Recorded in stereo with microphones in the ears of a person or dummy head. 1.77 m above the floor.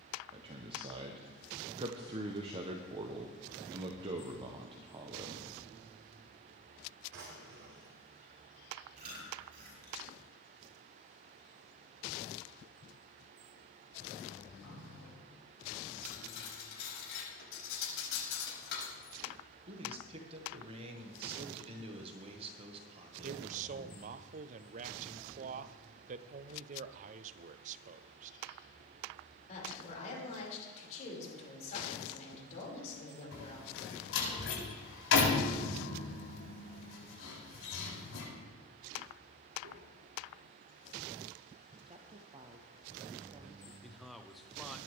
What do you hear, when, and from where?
0.3 s a man speaking: 25° right (ahead or behind), 1.1 m
7.1 s a drawer: 55° right (ahead or behind), 2 m
9.0 s chewing: 50° right (ahead or behind), 7.5 m
14.6 s a running tap: 75° left (ahead or behind), 6 m
16.0 s cutlery clinking: 70° left (ahead or behind), 6 m
19.7 s a man speaking: 35° right (ahead or behind), 1.9 m
23.2 s a man speaking: 45° right (ahead or behind), 0.6 m
29.5 s a woman speaking: 40° left (ahead or behind), 5.5 m
33.3 s a door slam: 85° left, 8 m
39.6 s breathing: 75° right (ahead or behind), 3.5 m
41.9 s a woman speaking: 30° right (ahead or behind), 0.9 m
43.8 s a man speaking: centre (ahead or behind), 1.0 m